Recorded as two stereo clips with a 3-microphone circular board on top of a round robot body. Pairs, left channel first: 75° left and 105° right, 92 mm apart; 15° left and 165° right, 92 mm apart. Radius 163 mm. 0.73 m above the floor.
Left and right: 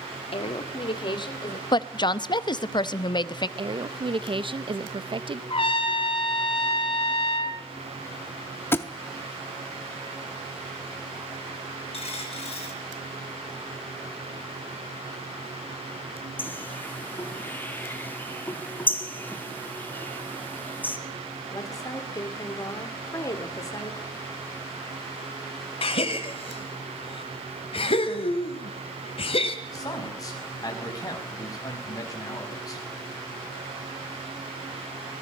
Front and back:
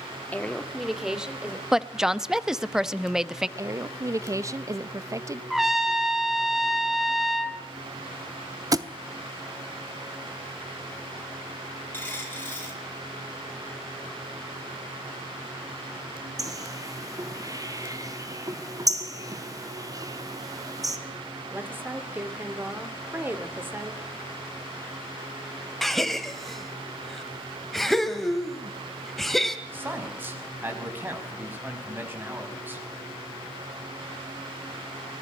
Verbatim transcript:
Aerial communication is... But John Smith is the person who made the finger... Aerial communication isn't perfected... Left-side, good and raw, pray left-side. Science had to account for these unconventionalities.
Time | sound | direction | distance
0.3 | a woman speaking | 90° left | 2.0 m
1.7 | a woman speaking | 110° left | 1.0 m
3.6 | a woman speaking | 115° right | 0.9 m
5.5 | a trumpet | 110° left | 1.4 m
8.7 | a thud | 145° left | 0.7 m
11.9 | a dropped coin | 85° left | 5.5 m
16.4 | a bird | 145° left | 2 m
21.5 | a woman speaking | 125° left | 3.5 m
25.8 | a gasp | 105° left | 1.5 m
29.7 | a man speaking | 125° left | 5.5 m